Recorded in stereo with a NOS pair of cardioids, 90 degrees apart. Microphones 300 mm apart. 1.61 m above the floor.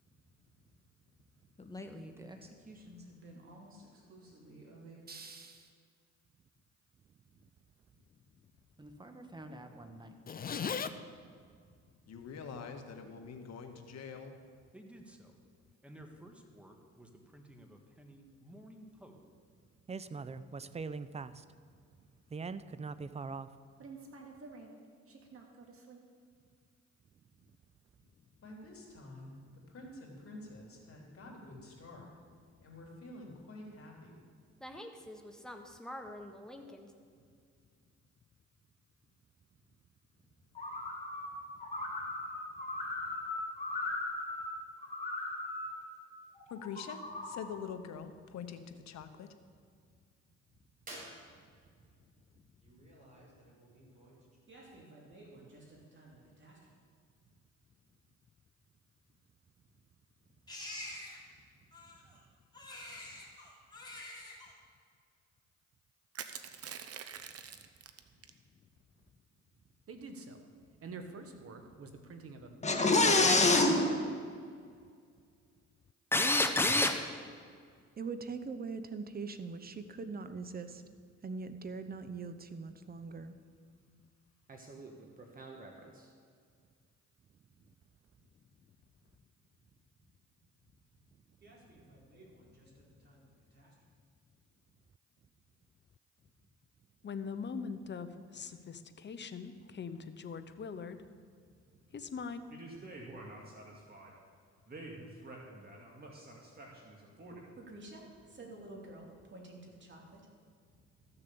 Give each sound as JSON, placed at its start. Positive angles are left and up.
{"t": 1.6, "sound": "a woman speaking", "azimuth_deg": 25, "distance_m": 1.2}
{"t": 5.1, "sound": "a hiss", "azimuth_deg": -35, "distance_m": 1.2}
{"t": 8.8, "sound": "a man speaking", "azimuth_deg": -15, "distance_m": 1.3}
{"t": 10.3, "sound": "a zipper", "azimuth_deg": 30, "distance_m": 0.6}
{"t": 12.1, "sound": "a man speaking", "azimuth_deg": 65, "distance_m": 1.5}
{"t": 14.7, "sound": "a man speaking", "azimuth_deg": -5, "distance_m": 1.7}
{"t": 19.9, "sound": "a man speaking", "azimuth_deg": -25, "distance_m": 0.5}
{"t": 23.8, "sound": "a woman speaking", "azimuth_deg": -50, "distance_m": 2.0}
{"t": 28.4, "sound": "a woman speaking", "azimuth_deg": 50, "distance_m": 3.5}
{"t": 34.6, "sound": "a woman speaking", "azimuth_deg": 0, "distance_m": 1.4}
{"t": 40.5, "sound": "a bird", "azimuth_deg": 25, "distance_m": 3.5}
{"t": 46.5, "sound": "a woman speaking", "azimuth_deg": 70, "distance_m": 1.0}
{"t": 50.9, "sound": "a clap", "azimuth_deg": -30, "distance_m": 6.0}
{"t": 52.6, "sound": "a man speaking", "azimuth_deg": -25, "distance_m": 5.5}
{"t": 54.5, "sound": "a man speaking", "azimuth_deg": -40, "distance_m": 3.0}
{"t": 60.5, "sound": "a baby crying", "azimuth_deg": 15, "distance_m": 3.5}
{"t": 66.2, "sound": "crushing", "azimuth_deg": -55, "distance_m": 0.9}
{"t": 69.9, "sound": "a man speaking", "azimuth_deg": -50, "distance_m": 1.5}
{"t": 72.6, "sound": "a scream", "azimuth_deg": 25, "distance_m": 1.8}
{"t": 76.1, "sound": "a drill", "azimuth_deg": 10, "distance_m": 0.9}
{"t": 78.0, "sound": "a woman speaking", "azimuth_deg": -30, "distance_m": 0.8}
{"t": 84.5, "sound": "a man speaking", "azimuth_deg": -30, "distance_m": 1.4}
{"t": 91.4, "sound": "a man speaking", "azimuth_deg": -35, "distance_m": 5.0}
{"t": 97.0, "sound": "a woman speaking", "azimuth_deg": 40, "distance_m": 0.9}
{"t": 102.5, "sound": "a man speaking", "azimuth_deg": -35, "distance_m": 2.0}
{"t": 107.6, "sound": "a woman speaking", "azimuth_deg": -40, "distance_m": 3.0}